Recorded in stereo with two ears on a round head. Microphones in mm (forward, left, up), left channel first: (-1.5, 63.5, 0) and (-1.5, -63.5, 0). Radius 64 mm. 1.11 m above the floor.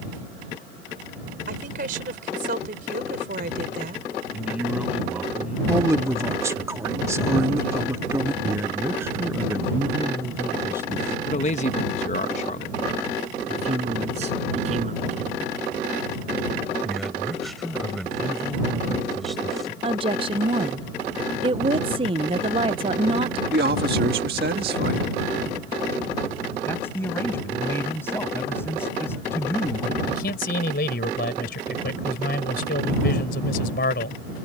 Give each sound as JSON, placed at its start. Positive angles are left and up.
{"t": 1.5, "sound": "a woman speaking", "side_deg": -65}
{"t": 4.3, "sound": "a man speaking", "side_deg": -10}
{"t": 5.7, "sound": "a man speaking", "side_deg": -20}
{"t": 8.4, "sound": "a man speaking", "side_deg": -15}
{"t": 11.3, "sound": "a man speaking", "side_deg": 50}
{"t": 13.5, "sound": "a man speaking", "side_deg": -50}
{"t": 16.8, "sound": "a man speaking", "side_deg": 0}
{"t": 19.8, "sound": "a woman speaking", "side_deg": -40}
{"t": 23.5, "sound": "a man speaking", "side_deg": -75}
{"t": 26.7, "sound": "a man speaking", "side_deg": 15}
{"t": 30.1, "sound": "a man speaking", "side_deg": 75}